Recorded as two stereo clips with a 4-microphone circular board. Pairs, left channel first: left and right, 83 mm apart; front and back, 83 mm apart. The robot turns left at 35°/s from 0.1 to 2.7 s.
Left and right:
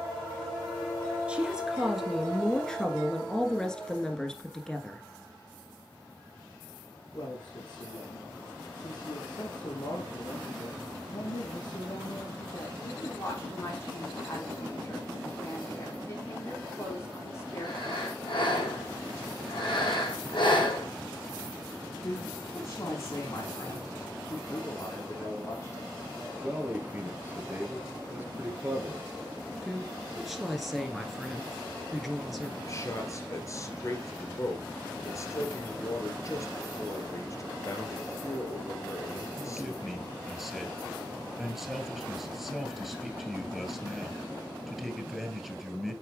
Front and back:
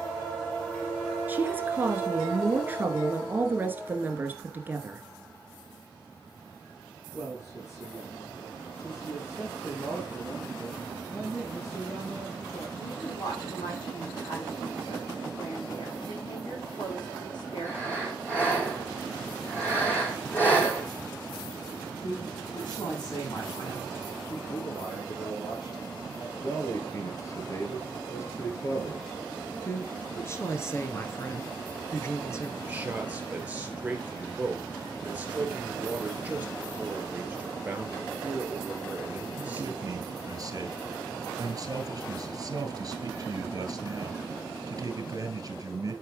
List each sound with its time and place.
1.3 s a woman speaking: 150° right, 1.1 m; by 5.0 s 160° left, 1.1 m
7.1 s a man speaking: 50° left, 4.5 m
12.8 s a woman speaking: 30° left, 4.5 m
17.6 s breathing: 70° left, 4.5 m
22.0 s a woman speaking: 40° left, 5.5 m
24.5 s a man speaking: 30° left, 5 m
26.4 s a man speaking: 35° right, 2 m
29.6 s a woman speaking: straight ahead, 1.2 m
32.6 s a man speaking: 115° left, 1.8 m
39.4 s a man speaking: 175° right, 1.7 m